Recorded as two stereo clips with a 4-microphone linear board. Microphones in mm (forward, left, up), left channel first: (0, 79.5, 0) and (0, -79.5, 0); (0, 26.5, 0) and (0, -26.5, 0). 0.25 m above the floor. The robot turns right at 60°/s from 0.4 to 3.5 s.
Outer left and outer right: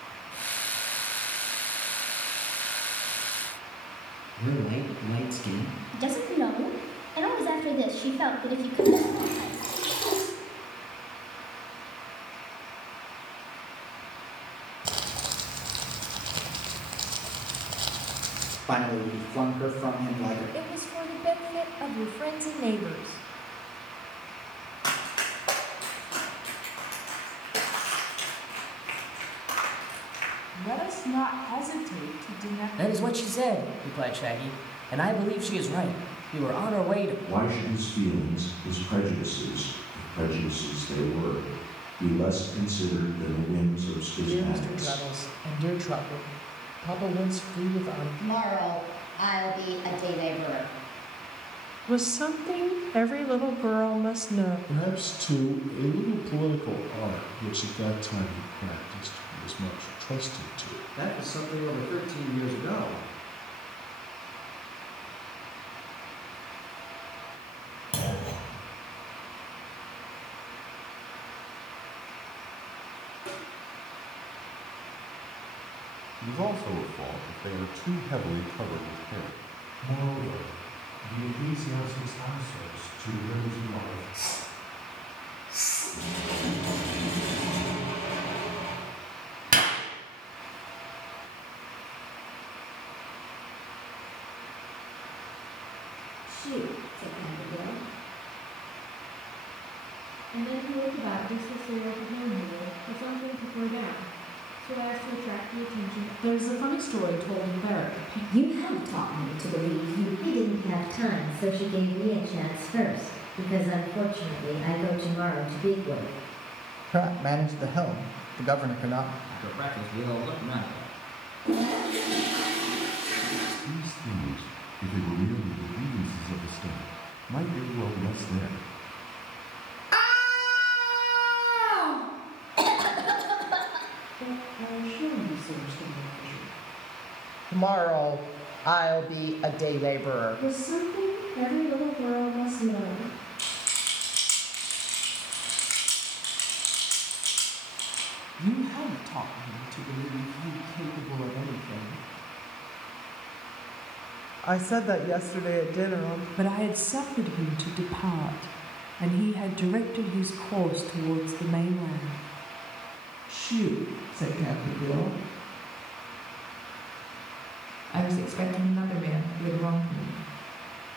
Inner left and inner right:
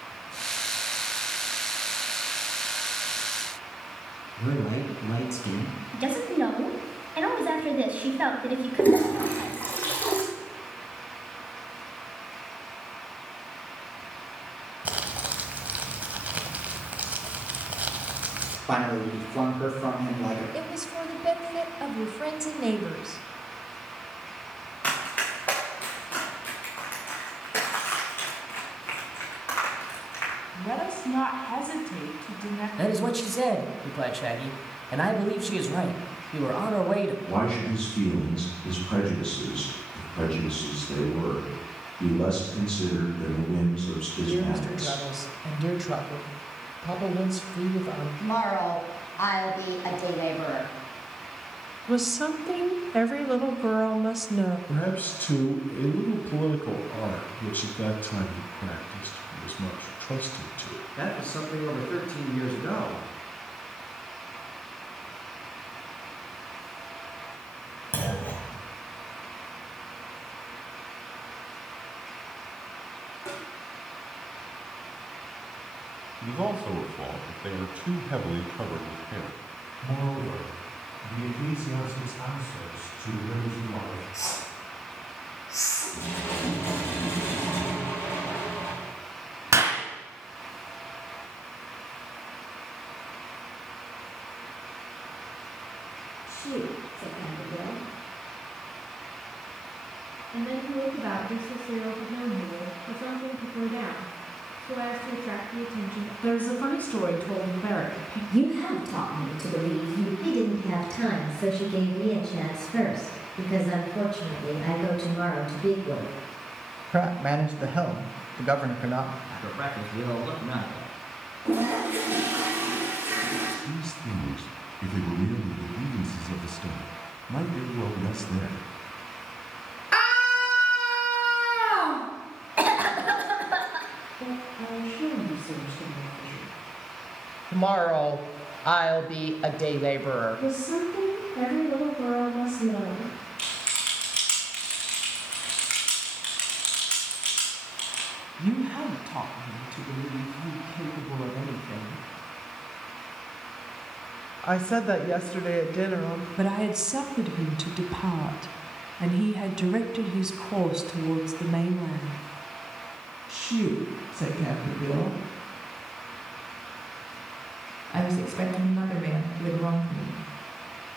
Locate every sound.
4.4 s a man speaking: 60° left (ahead or behind), 2.5 m
5.9 s a woman speaking: 25° right (ahead or behind), 2 m
8.8 s a toilet flushing: 30° left (ahead or behind), 2 m
14.8 s crumpling: 30° right (ahead or behind), 1.2 m
18.7 s a man speaking: centre (ahead or behind), 5.5 m
20.5 s a woman speaking: 10° right (ahead or behind), 1.1 m
24.8 s running footsteps: 25° left (ahead or behind), 5.5 m; by 30.4 s 50° left (ahead or behind), 9 m
30.6 s a woman speaking: 20° left (ahead or behind), 1.9 m
32.8 s a man speaking: centre (ahead or behind), 1.7 m
37.3 s a man speaking: 15° left (ahead or behind), 7.5 m
44.2 s a man speaking: centre (ahead or behind), 1.6 m
48.2 s a woman speaking: 55° left (ahead or behind), 2.5 m
51.9 s a woman speaking: 5° right (ahead or behind), 0.9 m
54.7 s a man speaking: 35° left (ahead or behind), 1.4 m
61.0 s a man speaking: 25° left (ahead or behind), 3.5 m
67.9 s a clunk: 40° left (ahead or behind), 1.9 m
73.2 s tapping: 65° left (ahead or behind), 5.5 m
76.2 s a man speaking: 25° right (ahead or behind), 1.4 m
79.8 s a man speaking: 45° left (ahead or behind), 9 m
84.1 s a whoosh: 75° left (ahead or behind), 3.5 m
85.9 s dishes clattering: 45° left (ahead or behind), 6 m
89.5 s a clap: 60° right (ahead or behind), 3 m
96.3 s a woman speaking: 60° left (ahead or behind), 6 m
100.3 s a woman speaking: 30° right (ahead or behind), 2.5 m
106.2 s a woman speaking: 30° left (ahead or behind), 2.5 m
108.3 s a woman speaking: centre (ahead or behind), 4 m
110.2 s a woman speaking: 10° left (ahead or behind), 5 m
116.9 s a man speaking: 25° right (ahead or behind), 1.0 m
119.2 s a man speaking: 30° right (ahead or behind), 2.5 m
121.5 s a toilet flushing: 40° right (ahead or behind), 2.5 m
123.7 s a man speaking: 10° left (ahead or behind), 1.6 m
129.9 s a scream: 20° left (ahead or behind), 4.5 m
132.6 s a cough: 30° right (ahead or behind), 1.8 m
134.2 s a woman speaking: 40° left (ahead or behind), 5.5 m
137.5 s a woman speaking: 20° left (ahead or behind), 1.0 m
140.4 s a woman speaking: 65° left (ahead or behind), 4.5 m
143.4 s typing on a keyboard: 15° left (ahead or behind), 4 m
148.4 s a woman speaking: 25° right (ahead or behind), 1.6 m
154.4 s a woman speaking: 20° left (ahead or behind), 1.0 m
156.4 s a woman speaking: 10° right (ahead or behind), 1.4 m
163.3 s a woman speaking: 5° right (ahead or behind), 1.9 m
167.9 s a woman speaking: 5° right (ahead or behind), 3 m